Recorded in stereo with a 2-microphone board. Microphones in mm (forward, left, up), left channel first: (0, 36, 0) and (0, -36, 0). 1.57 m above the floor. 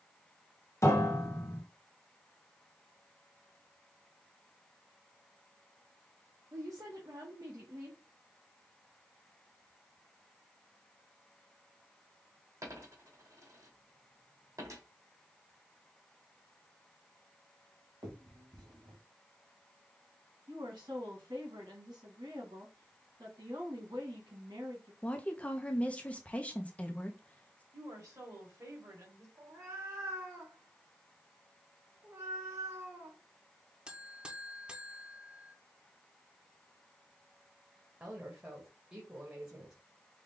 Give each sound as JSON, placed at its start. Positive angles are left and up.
{"t": 0.8, "sound": "a piano", "side_deg": 45, "distance_m": 1.2}
{"t": 6.5, "sound": "a woman speaking", "side_deg": -50, "distance_m": 1.0}
{"t": 12.6, "sound": "a dropped coin", "side_deg": -45, "distance_m": 2.5}
{"t": 18.0, "sound": "a finger snap", "side_deg": -75, "distance_m": 1.9}
{"t": 20.5, "sound": "a woman speaking", "side_deg": -80, "distance_m": 2.0}
{"t": 25.0, "sound": "a woman speaking", "side_deg": 20, "distance_m": 0.6}
{"t": 27.7, "sound": "a woman speaking", "side_deg": -50, "distance_m": 2.5}
{"t": 29.4, "sound": "a cat meowing", "side_deg": -40, "distance_m": 2.5}
{"t": 33.9, "sound": "a buzzer", "side_deg": -10, "distance_m": 0.7}
{"t": 38.0, "sound": "a woman speaking", "side_deg": -20, "distance_m": 1.4}